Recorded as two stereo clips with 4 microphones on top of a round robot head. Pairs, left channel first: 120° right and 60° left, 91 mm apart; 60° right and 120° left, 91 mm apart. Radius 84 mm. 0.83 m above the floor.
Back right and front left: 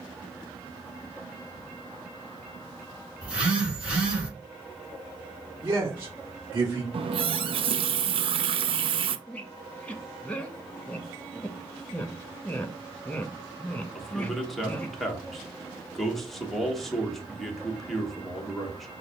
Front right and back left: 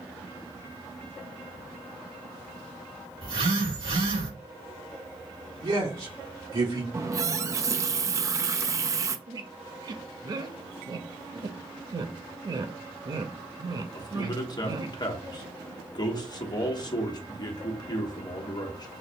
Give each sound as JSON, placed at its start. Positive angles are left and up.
{"t": 3.2, "sound": "a phone buzzing", "azimuth_deg": 135, "distance_m": 3.5}
{"t": 5.6, "sound": "a man speaking", "azimuth_deg": 105, "distance_m": 2.0}
{"t": 6.9, "sound": "a running tap", "azimuth_deg": 65, "distance_m": 0.5}
{"t": 9.3, "sound": "a squeak", "azimuth_deg": 165, "distance_m": 0.7}
{"t": 13.9, "sound": "a man speaking", "azimuth_deg": -35, "distance_m": 1.4}